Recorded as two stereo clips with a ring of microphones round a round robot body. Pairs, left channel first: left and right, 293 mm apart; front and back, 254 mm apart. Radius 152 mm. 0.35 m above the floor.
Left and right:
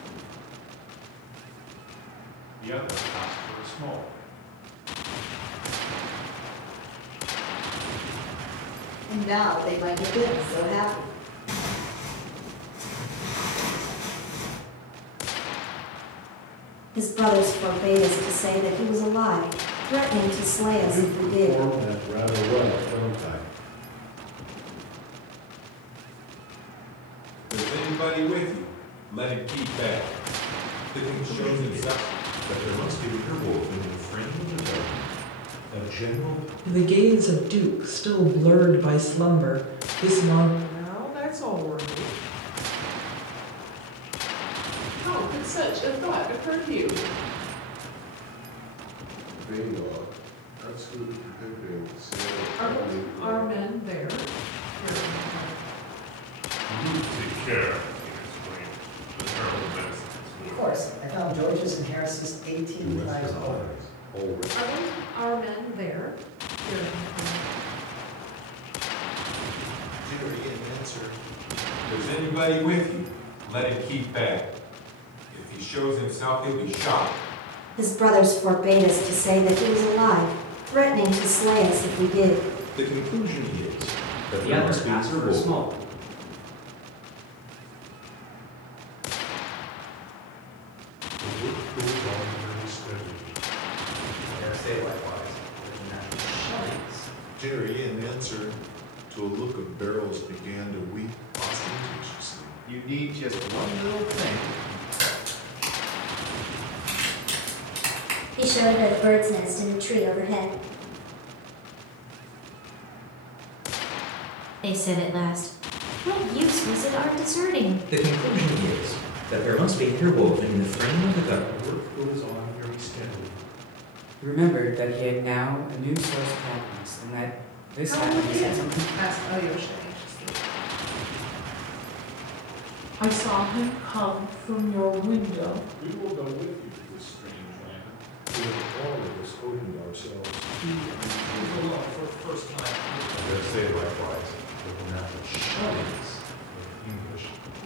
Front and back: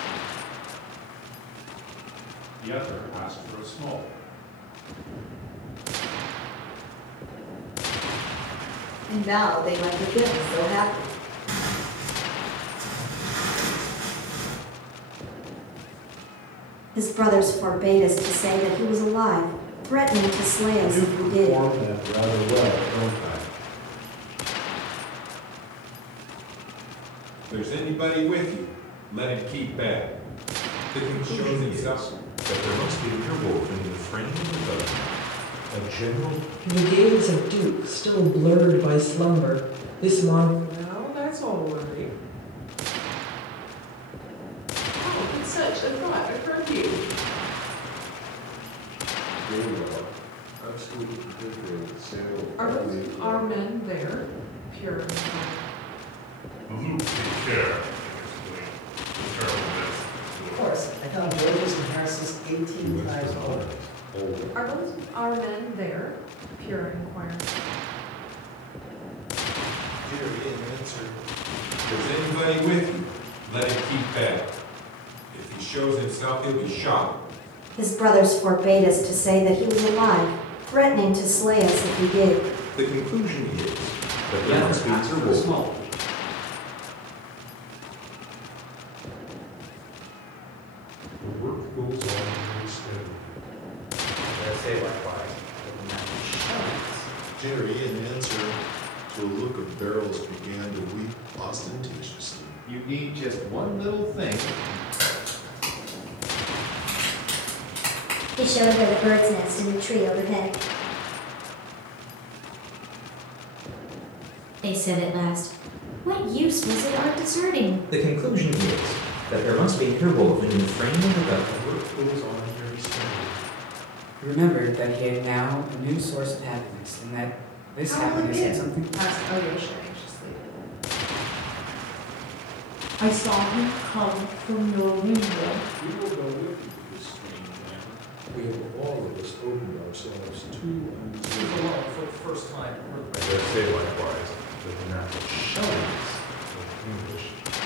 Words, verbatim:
The other tasks were small. And now they might have been so happy. His brothers forbade us to say that he was alive, threatening to slay us if we did. You performed that rather well, don't I? If there's anybody with you, let it keep back. The conclusion is that there must be interwoven in the frame of the a general. The gaze of Duke, still blurred by slumber, this one. Well, that's all right. How could such a thought occur to you? Very well. Absolutely particularly the same. Are our men there? Here. You take care. Of course, I found George's and Harris's eighteen times older. Are those our men there? Here in the corner. Jerry didn't answer. If there's anybody with you, let him keep back. If he shows himself, he'll be shot. His brothers forbade us to say that he was alive, threatening to slay us if we did. The conclusion is that there must be interwoven. Jerry, in answer to a look of Barrels, began to weep ostentatiously. You need just one little thing. He showed her the bird's nest in the tree overhead. They said at last, what use was it our deserting? The conclusion is that there must be interwoven in the frame of the belt. The work goes on here extended. He remembered that he had now a new source of happiness, and that this How happiness had something. Asked Alyosha anxiously. I saw him come from your window. We will go with you to this strange land. We have all of us opened ourselves to you alone for the first time. I dare say likewise that the natural showings of English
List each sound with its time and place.
2.6 s a man speaking: 50° right, 1.1 m
9.1 s a woman speaking: 75° left, 1.2 m
11.5 s tearing paper: 155° left, 1.0 m
16.9 s a woman speaking: 150° left, 1.6 m
20.8 s a man speaking: 70° right, 1.6 m
27.4 s a man speaking: 155° left, 1.1 m
30.9 s a man speaking: 85° left, 1.5 m
36.6 s a woman speaking: 65° right, 1.1 m
40.6 s a woman speaking: 175° right, 1.0 m
45.0 s a woman speaking: 30° right, 1.5 m
49.4 s a man speaking: 110° right, 1.5 m
52.6 s a woman speaking: 50° left, 1.5 m
56.7 s a man speaking: 175° left, 1.9 m
60.4 s a man speaking: 40° right, 2 m
62.8 s a man speaking: 20° left, 1.0 m
64.5 s a woman speaking: 105° right, 0.9 m
70.1 s a man speaking: 100° right, 1.1 m
71.7 s a man speaking: 160° left, 2 m
77.8 s a woman speaking: 80° right, 1.5 m
82.8 s a man speaking: 60° left, 0.8 m
84.4 s a man speaking: 55° right, 1.1 m
91.2 s a man speaking: straight ahead, 1.3 m
94.3 s a man speaking: 105° left, 1.7 m
97.4 s a man speaking: 160° right, 0.9 m
102.7 s a man speaking: 85° right, 1.8 m
104.9 s a crack: 85° right, 2 m
108.4 s a woman speaking: 100° right, 1.3 m
114.6 s a woman speaking: 175° right, 0.9 m
117.9 s a man speaking: 115° right, 1.1 m
121.5 s a man speaking: 120° right, 1.3 m
124.2 s a man speaking: 140° right, 0.9 m
127.9 s a woman speaking: 55° right, 1.6 m
133.0 s a woman speaking: 160° left, 1.5 m
135.8 s a man speaking: 25° right, 1.6 m
138.3 s a man speaking: 165° left, 0.9 m
141.3 s a man speaking: 125° left, 2.0 m
143.1 s a man speaking: 75° left, 1.1 m